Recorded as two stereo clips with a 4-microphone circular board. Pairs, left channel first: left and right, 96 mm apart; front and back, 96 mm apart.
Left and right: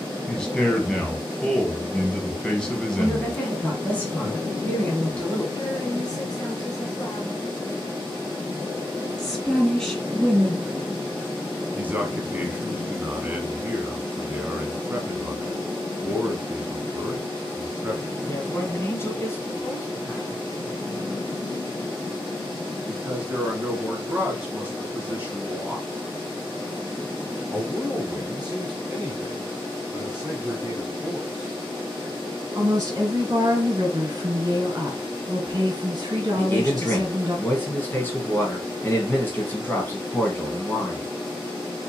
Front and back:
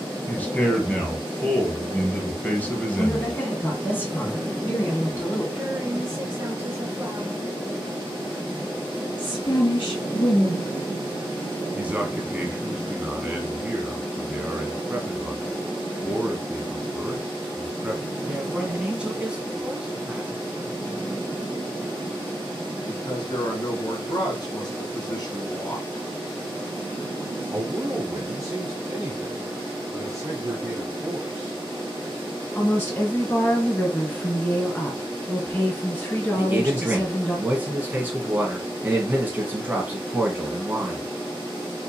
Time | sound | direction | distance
0.3 | a man speaking | 25° left | 1.1 m
3.0 | a woman speaking | 40° left | 1.7 m
5.5 | a woman speaking | 120° left | 1.9 m
9.2 | a woman speaking | 5° left | 3 m
11.8 | a man speaking | 130° right | 1.1 m
18.2 | a man speaking | 110° left | 1.1 m
22.9 | a man speaking | 25° right | 1.8 m
27.5 | a man speaking | 160° right | 1.3 m
32.5 | a woman speaking | 60° right | 2 m
36.4 | a man speaking | 130° left | 1.4 m